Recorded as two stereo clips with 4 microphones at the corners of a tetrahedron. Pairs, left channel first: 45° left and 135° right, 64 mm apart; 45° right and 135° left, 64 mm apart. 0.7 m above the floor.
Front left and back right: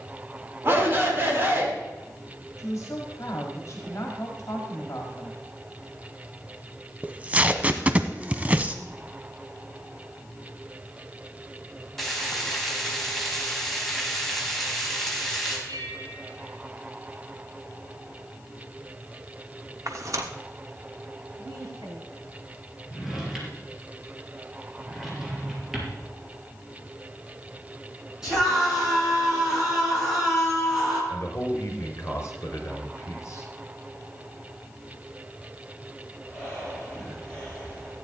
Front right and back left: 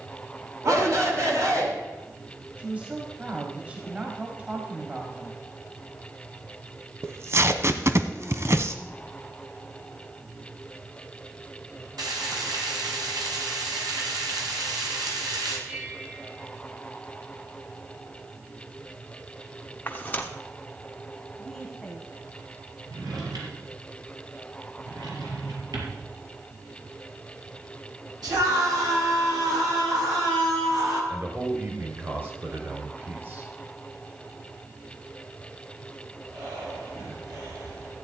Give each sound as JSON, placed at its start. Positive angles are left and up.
{"t": 0.6, "sound": "a shout", "azimuth_deg": 170, "distance_m": 2.5}
{"t": 2.6, "sound": "a woman speaking", "azimuth_deg": 70, "distance_m": 1.8}
{"t": 7.0, "sound": "tape being pulled", "azimuth_deg": 160, "distance_m": 0.8}
{"t": 12.0, "sound": "frying", "azimuth_deg": 130, "distance_m": 3.0}
{"t": 15.7, "sound": "a bell", "azimuth_deg": -150, "distance_m": 2.5}
{"t": 19.9, "sound": "tearing paper", "azimuth_deg": -110, "distance_m": 1.1}
{"t": 21.4, "sound": "a woman speaking", "azimuth_deg": -125, "distance_m": 3.5}
{"t": 22.9, "sound": "a drawer", "azimuth_deg": 135, "distance_m": 3.0}
{"t": 28.2, "sound": "a scream", "azimuth_deg": 140, "distance_m": 8.0}
{"t": 31.1, "sound": "a man speaking", "azimuth_deg": 85, "distance_m": 3.0}
{"t": 36.2, "sound": "breathing", "azimuth_deg": 120, "distance_m": 6.0}